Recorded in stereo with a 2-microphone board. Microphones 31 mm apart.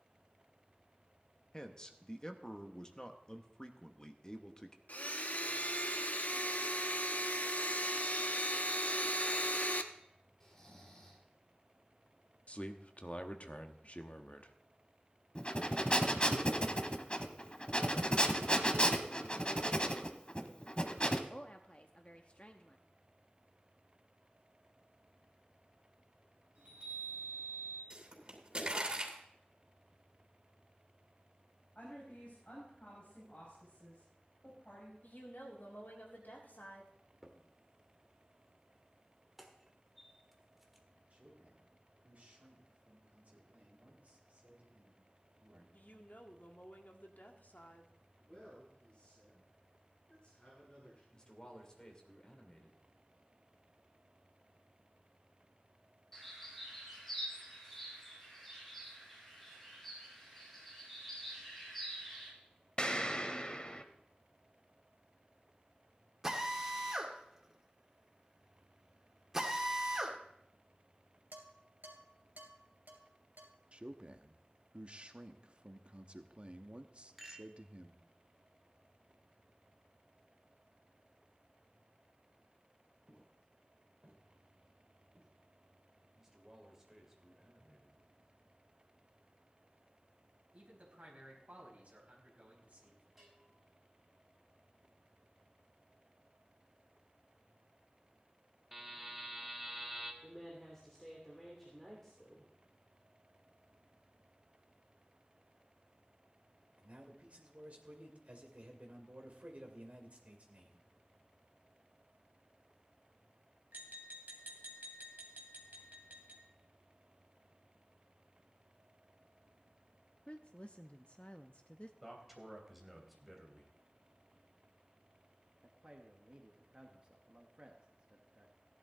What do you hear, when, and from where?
1.5 s a man speaking: 25° left (ahead or behind), 1.0 m
4.9 s a blender: 55° left (ahead or behind), 0.9 m
10.4 s snoring: 15° left (ahead or behind), 2.5 m
12.5 s a man speaking: 45° left (ahead or behind), 1.0 m
15.3 s breathing: 30° left (ahead or behind), 1.0 m
21.3 s a woman speaking: 40° left (ahead or behind), 0.7 m
26.6 s a chime: 35° right (ahead or behind), 7.5 m
27.9 s a pop: 30° right (ahead or behind), 3 m
31.8 s a woman speaking: 35° left (ahead or behind), 5 m
35.0 s a woman speaking: 75° left (ahead or behind), 3.5 m
37.2 s a crack: 5° right (ahead or behind), 1.5 m
41.1 s a man speaking: 50° right (ahead or behind), 5 m
45.7 s a woman speaking: 65° left (ahead or behind), 1.6 m
48.2 s a man speaking: 30° left (ahead or behind), 7.5 m
51.1 s a man speaking: 20° left (ahead or behind), 3 m
56.1 s a bird: 5° left (ahead or behind), 9.5 m
62.8 s an explosion: 30° left (ahead or behind), 1.0 m
66.2 s a drill: 15° right (ahead or behind), 1.8 m
71.3 s dishes clattering: 85° right, 2.5 m
73.7 s a man speaking: 35° right (ahead or behind), 1.0 m
77.2 s a rattle: 5° right (ahead or behind), 1.4 m
83.1 s footsteps: 40° right (ahead or behind), 8 m; by 85.3 s 30° right (ahead or behind), 9 m
86.2 s a man speaking: 15° right (ahead or behind), 3 m
90.5 s a man speaking: 50° right (ahead or behind), 4.5 m
93.2 s a bell: 5° right (ahead or behind), 7.5 m
98.7 s a buzzer: 10° right (ahead or behind), 1.5 m
100.2 s a woman speaking: 10° left (ahead or behind), 2.5 m
106.8 s a man speaking: 45° right (ahead or behind), 2.5 m
113.7 s tapping: 70° right (ahead or behind), 2.5 m
120.3 s a woman speaking: 40° left (ahead or behind), 0.5 m
122.0 s a man speaking: 5° right (ahead or behind), 3 m
125.6 s a man speaking: 30° right (ahead or behind), 1.2 m